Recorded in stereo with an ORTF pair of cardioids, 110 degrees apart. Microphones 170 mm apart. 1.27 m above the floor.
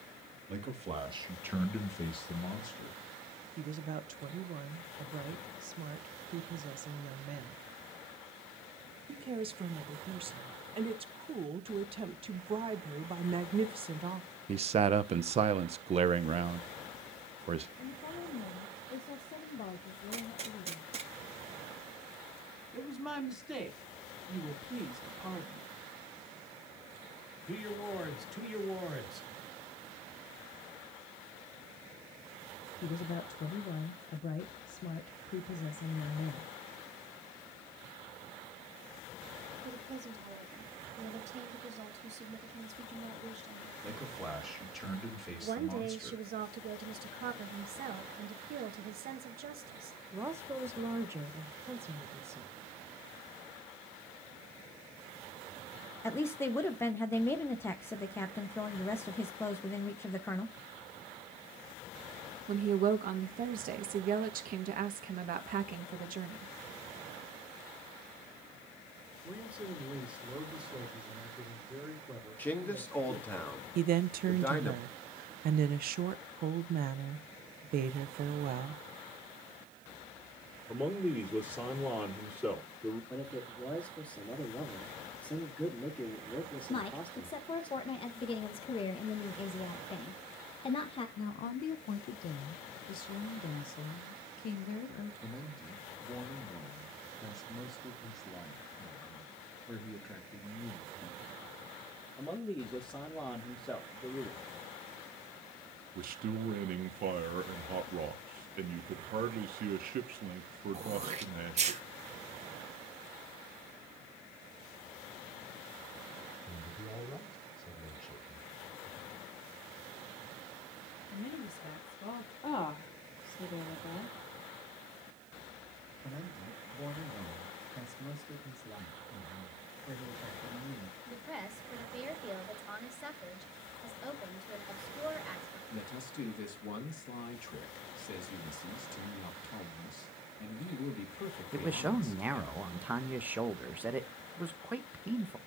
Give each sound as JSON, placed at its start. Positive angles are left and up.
{"t": 0.5, "sound": "a man speaking", "azimuth_deg": -45, "distance_m": 2.0}
{"t": 3.6, "sound": "a woman speaking", "azimuth_deg": -50, "distance_m": 0.8}
{"t": 9.1, "sound": "a woman speaking", "azimuth_deg": -30, "distance_m": 0.9}
{"t": 14.5, "sound": "a man speaking", "azimuth_deg": -35, "distance_m": 0.7}
{"t": 17.8, "sound": "a woman speaking", "azimuth_deg": 55, "distance_m": 1.2}
{"t": 20.1, "sound": "a gunshot", "azimuth_deg": -35, "distance_m": 1.4}
{"t": 22.7, "sound": "a woman speaking", "azimuth_deg": 0, "distance_m": 3.0}
{"t": 27.5, "sound": "a man speaking", "azimuth_deg": 0, "distance_m": 3.0}
{"t": 32.8, "sound": "a woman speaking", "azimuth_deg": 50, "distance_m": 0.7}
{"t": 39.6, "sound": "a woman speaking", "azimuth_deg": -40, "distance_m": 2.0}
{"t": 43.8, "sound": "a man speaking", "azimuth_deg": 0, "distance_m": 2.5}
{"t": 45.4, "sound": "a woman speaking", "azimuth_deg": -65, "distance_m": 1.6}
{"t": 50.1, "sound": "a woman speaking", "azimuth_deg": -15, "distance_m": 0.9}
{"t": 56.0, "sound": "a woman speaking", "azimuth_deg": 15, "distance_m": 1.0}
{"t": 62.5, "sound": "a woman speaking", "azimuth_deg": -55, "distance_m": 1.4}
{"t": 69.2, "sound": "a man speaking", "azimuth_deg": -10, "distance_m": 2.5}
{"t": 72.4, "sound": "a man speaking", "azimuth_deg": 10, "distance_m": 1.8}
{"t": 73.8, "sound": "a woman speaking", "azimuth_deg": -60, "distance_m": 0.7}
{"t": 80.7, "sound": "a man speaking", "azimuth_deg": 5, "distance_m": 2.5}
{"t": 83.1, "sound": "a man speaking", "azimuth_deg": 10, "distance_m": 2.5}
{"t": 86.7, "sound": "a woman speaking", "azimuth_deg": 30, "distance_m": 1.2}
{"t": 91.2, "sound": "a woman speaking", "azimuth_deg": 60, "distance_m": 0.7}
{"t": 95.2, "sound": "a man speaking", "azimuth_deg": 0, "distance_m": 2.0}
{"t": 102.2, "sound": "a man speaking", "azimuth_deg": 10, "distance_m": 1.6}
{"t": 106.0, "sound": "a man speaking", "azimuth_deg": -60, "distance_m": 1.2}
{"t": 110.7, "sound": "throat clearing", "azimuth_deg": -40, "distance_m": 1.2}
{"t": 116.5, "sound": "a man speaking", "azimuth_deg": 5, "distance_m": 3.0}
{"t": 121.1, "sound": "a woman speaking", "azimuth_deg": 60, "distance_m": 1.5}
{"t": 122.4, "sound": "a woman speaking", "azimuth_deg": 30, "distance_m": 2.0}
{"t": 126.0, "sound": "a man speaking", "azimuth_deg": 0, "distance_m": 3.0}
{"t": 131.1, "sound": "a woman speaking", "azimuth_deg": 0, "distance_m": 3.0}
{"t": 135.7, "sound": "a man speaking", "azimuth_deg": 55, "distance_m": 1.8}
{"t": 141.5, "sound": "a man speaking", "azimuth_deg": -10, "distance_m": 0.8}